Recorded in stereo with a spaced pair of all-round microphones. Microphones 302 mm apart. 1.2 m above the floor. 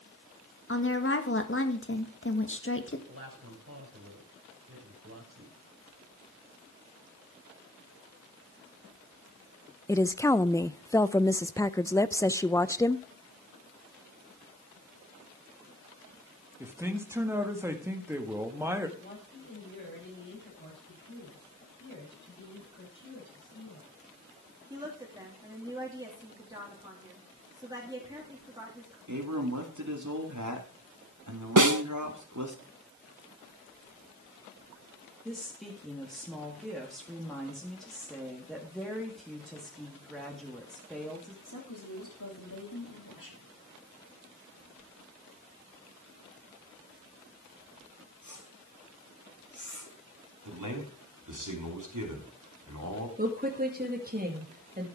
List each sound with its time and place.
0.7 s a woman speaking: 40° left (ahead or behind), 1.6 m
3.1 s a woman speaking: 45° right (ahead or behind), 4.5 m
9.9 s a woman speaking: 10° left (ahead or behind), 0.5 m
16.6 s a man speaking: 10° right (ahead or behind), 1.6 m
19.0 s a woman speaking: 35° left (ahead or behind), 7.5 m
24.7 s a woman speaking: 10° right (ahead or behind), 3 m
29.1 s a man speaking: 65° right (ahead or behind), 2 m
31.6 s a snare drum: 70° right (ahead or behind), 0.7 m
35.2 s a woman speaking: centre (ahead or behind), 1.8 m
41.5 s a woman speaking: 80° left, 3.5 m
48.2 s a whoosh: 65° left (ahead or behind), 2.5 m
50.5 s a man speaking: 75° right (ahead or behind), 3 m
53.2 s a woman speaking: 30° right (ahead or behind), 2.5 m